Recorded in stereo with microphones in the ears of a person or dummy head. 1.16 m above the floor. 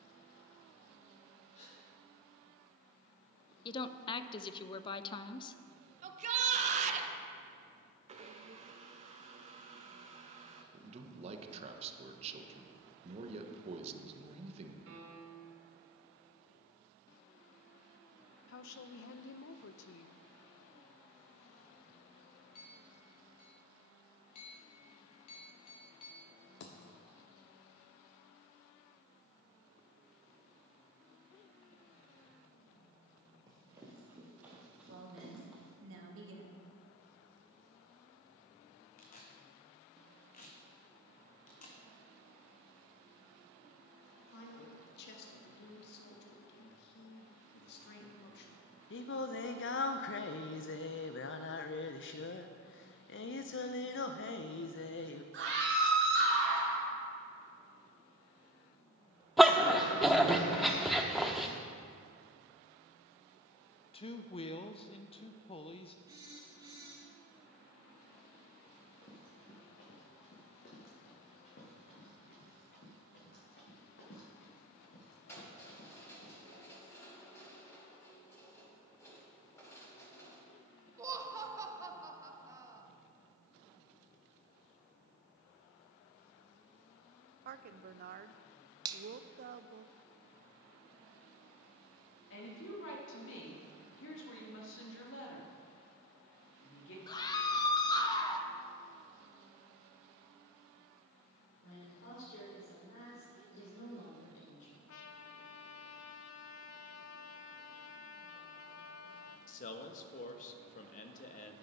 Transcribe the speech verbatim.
You don't act as if you were by times. Oh, God! We don't like traps for our children, nor yet poisons or anything. How shall we hand him over to you? People think I'm crazy, but I'm not really sure. And it's a little hazy. Two wheels and two pulleys. Hearken, Bernard. Wilt thou book? And if you write to me, here's where you must send your letter. You get... When posture is a mask, it is no longer illusion. Selwyn's force from end to end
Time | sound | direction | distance
1.6 | a gasp | 40° left (ahead or behind) | 3.5 m
3.6 | a woman speaking | 25° left (ahead or behind) | 0.6 m
6.0 | a shout | 40° right (ahead or behind) | 1.1 m
8.1 | a blender | 35° right (ahead or behind) | 0.7 m
10.7 | a man speaking | 35° right (ahead or behind) | 1.0 m
14.9 | a piano | 70° right (ahead or behind) | 2.5 m
18.5 | a woman speaking | 70° left (ahead or behind) | 0.6 m
22.6 | a clink | 45° left (ahead or behind) | 3.5 m
26.6 | a dropped coin | 60° left (ahead or behind) | 1.1 m
33.5 | running footsteps | 15° right (ahead or behind) | 1.5 m
34.9 | a woman speaking | 70° right (ahead or behind) | 2.0 m
39.0 | tearing paper | 45° left (ahead or behind) | 1.3 m
44.3 | a man speaking | 60° left (ahead or behind) | 1.3 m
48.9 | singing | 55° left (ahead or behind) | 0.7 m
55.3 | a scream | 65° right (ahead or behind) | 2.5 m
59.4 | a dog barking | centre (ahead or behind) | 0.8 m
63.9 | a man speaking | 30° left (ahead or behind) | 0.6 m
66.1 | a phone buzzing | 20° right (ahead or behind) | 1.3 m
68.7 | running footsteps | 30° left (ahead or behind) | 3.5 m
75.3 | keys jangling | 10° left (ahead or behind) | 5 m
81.0 | laughter | 20° right (ahead or behind) | 1.1 m
87.5 | a woman speaking | 50° right (ahead or behind) | 0.6 m
88.8 | a finger snap | 25° right (ahead or behind) | 0.7 m
92.3 | a woman speaking | 70° left (ahead or behind) | 2.5 m
97.1 | a scream | 20° left (ahead or behind) | 1.6 m
101.6 | a woman speaking | 75° left (ahead or behind) | 3 m
104.9 | a trumpet | 70° left (ahead or behind) | 0.8 m
109.5 | a man speaking | 45° left (ahead or behind) | 1.3 m